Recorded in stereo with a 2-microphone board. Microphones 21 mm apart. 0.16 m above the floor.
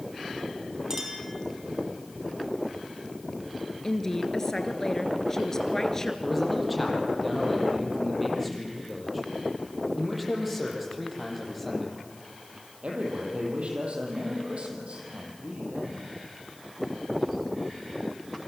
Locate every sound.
0.9 s a clink: 30° right (ahead or behind), 3.5 m
3.8 s a woman speaking: 20° left (ahead or behind), 2.5 m
6.2 s a man speaking: centre (ahead or behind), 5.5 m
12.8 s a man speaking: 75° right (ahead or behind), 6.5 m